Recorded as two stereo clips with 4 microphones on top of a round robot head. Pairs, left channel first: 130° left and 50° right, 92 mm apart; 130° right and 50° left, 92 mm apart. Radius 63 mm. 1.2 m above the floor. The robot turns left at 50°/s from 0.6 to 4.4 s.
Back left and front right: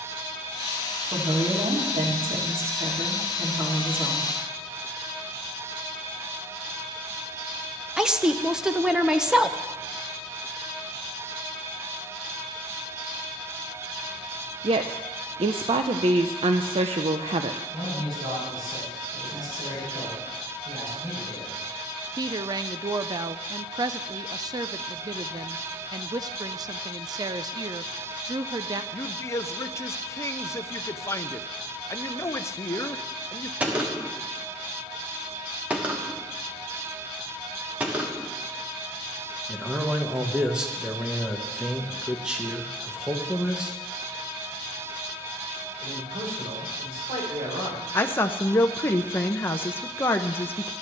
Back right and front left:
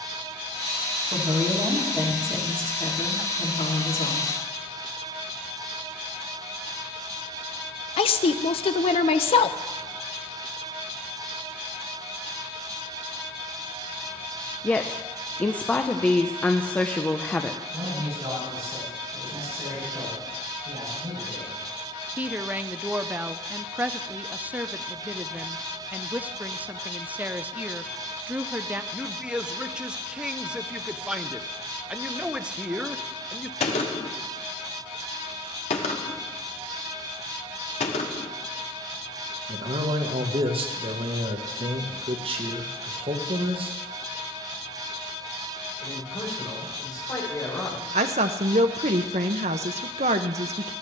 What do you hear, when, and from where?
1.1 s a woman speaking: 25° left, 3 m; by 4.3 s 135° right, 3 m
8.0 s a woman speaking: 135° right, 0.9 m
14.6 s a woman speaking: 55° right, 0.7 m
17.7 s a man speaking: 5° right, 9 m
22.2 s a woman speaking: 20° right, 0.6 m
28.9 s a man speaking: 120° left, 0.7 m
33.6 s a gunshot: 125° right, 1.4 m
39.5 s a man speaking: 30° left, 1.6 m
45.8 s a man speaking: 80° right, 4 m
47.9 s a woman speaking: 60° left, 0.6 m